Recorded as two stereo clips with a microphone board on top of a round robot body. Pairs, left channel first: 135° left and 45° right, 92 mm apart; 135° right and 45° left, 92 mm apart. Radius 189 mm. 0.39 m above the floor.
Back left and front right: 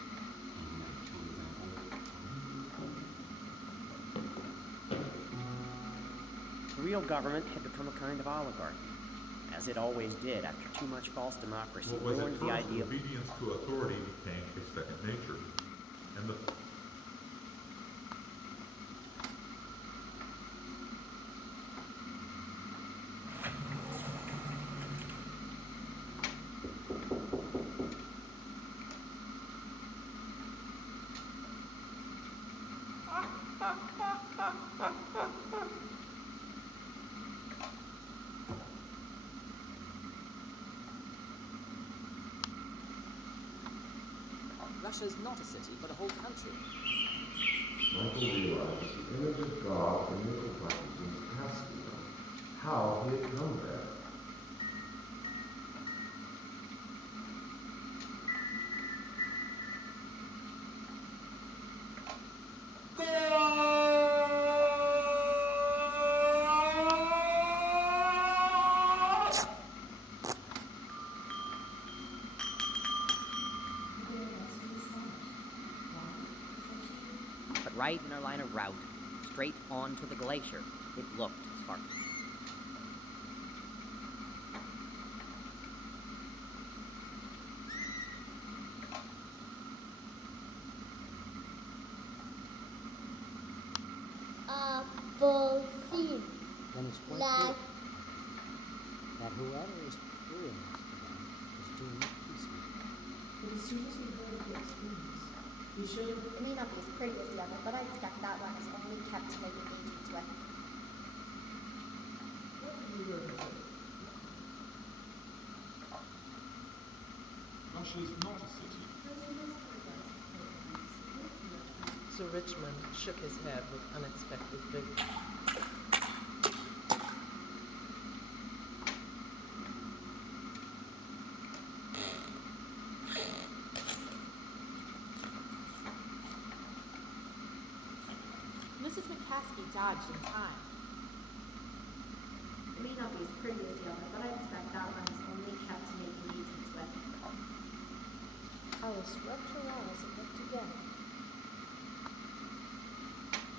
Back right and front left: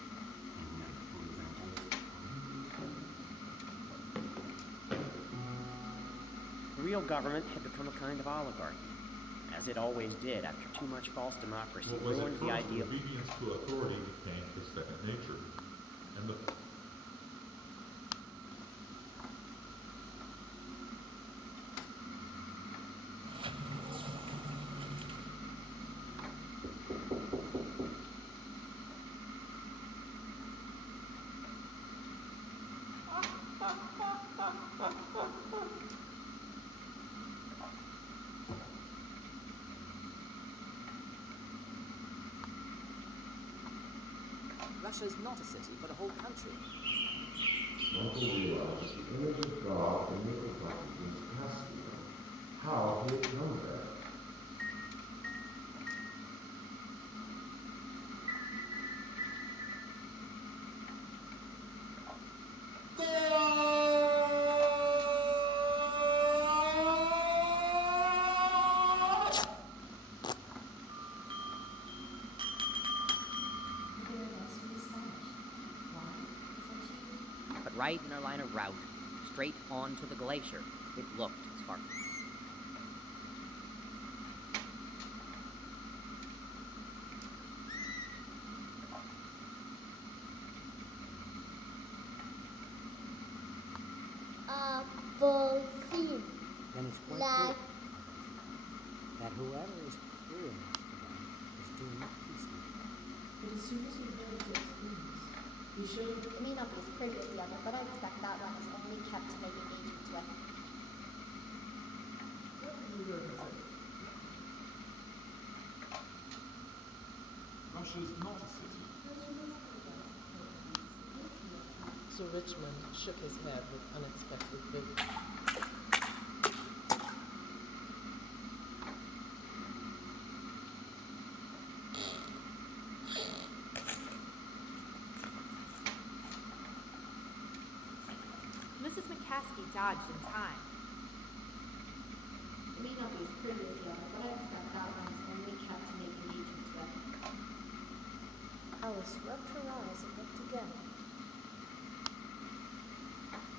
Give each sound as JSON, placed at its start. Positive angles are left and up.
{"t": 0.6, "sound": "a man speaking", "azimuth_deg": -10, "distance_m": 4.5}
{"t": 2.8, "sound": "running footsteps", "azimuth_deg": 145, "distance_m": 3.5}
{"t": 5.3, "sound": "a piano", "azimuth_deg": 10, "distance_m": 7.0}
{"t": 6.8, "sound": "a man speaking", "azimuth_deg": -85, "distance_m": 1.6}
{"t": 11.8, "sound": "a man speaking", "azimuth_deg": 70, "distance_m": 5.5}
{"t": 16.5, "sound": "tapping", "azimuth_deg": 175, "distance_m": 1.1}
{"t": 23.2, "sound": "a sliding door", "azimuth_deg": 25, "distance_m": 0.8}
{"t": 26.6, "sound": "knocking", "azimuth_deg": 25, "distance_m": 1.3}
{"t": 33.1, "sound": "laughter", "azimuth_deg": 35, "distance_m": 2.5}
{"t": 38.5, "sound": "knocking", "azimuth_deg": -110, "distance_m": 4.0}
{"t": 44.8, "sound": "a man speaking", "azimuth_deg": 90, "distance_m": 1.6}
{"t": 46.4, "sound": "a bird", "azimuth_deg": 65, "distance_m": 8.0}
{"t": 47.9, "sound": "a man speaking", "azimuth_deg": 70, "distance_m": 7.0}
{"t": 54.6, "sound": "a microwave", "azimuth_deg": 145, "distance_m": 4.0}
{"t": 58.3, "sound": "an alarm", "azimuth_deg": 95, "distance_m": 8.0}
{"t": 63.0, "sound": "a shout", "azimuth_deg": 25, "distance_m": 5.5}
{"t": 69.3, "sound": "tearing paper", "azimuth_deg": -100, "distance_m": 0.6}
{"t": 70.9, "sound": "a doorbell", "azimuth_deg": 55, "distance_m": 4.0}
{"t": 74.0, "sound": "a woman speaking", "azimuth_deg": 135, "distance_m": 5.0}
{"t": 77.7, "sound": "a man speaking", "azimuth_deg": 95, "distance_m": 0.8}
{"t": 81.9, "sound": "a squeak", "azimuth_deg": 165, "distance_m": 2.0}
{"t": 87.7, "sound": "a squeak", "azimuth_deg": 180, "distance_m": 6.0}
{"t": 94.5, "sound": "singing", "azimuth_deg": -5, "distance_m": 1.2}
{"t": 96.7, "sound": "a man speaking", "azimuth_deg": 100, "distance_m": 1.3}
{"t": 103.4, "sound": "a woman speaking", "azimuth_deg": 90, "distance_m": 10.0}
{"t": 106.4, "sound": "a woman speaking", "azimuth_deg": -95, "distance_m": 3.5}
{"t": 112.6, "sound": "a man speaking", "azimuth_deg": 170, "distance_m": 7.5}
{"t": 117.7, "sound": "a man speaking", "azimuth_deg": 165, "distance_m": 4.5}
{"t": 119.0, "sound": "a woman speaking", "azimuth_deg": 15, "distance_m": 8.5}
{"t": 122.1, "sound": "a woman speaking", "azimuth_deg": -150, "distance_m": 2.0}
{"t": 125.0, "sound": "footsteps", "azimuth_deg": -35, "distance_m": 3.0}
{"t": 131.9, "sound": "a squeak", "azimuth_deg": 20, "distance_m": 2.5}
{"t": 133.8, "sound": "chewing", "azimuth_deg": 160, "distance_m": 4.0}
{"t": 138.8, "sound": "a woman speaking", "azimuth_deg": -65, "distance_m": 2.5}
{"t": 142.8, "sound": "a woman speaking", "azimuth_deg": 70, "distance_m": 6.0}
{"t": 148.8, "sound": "a woman speaking", "azimuth_deg": 100, "distance_m": 2.5}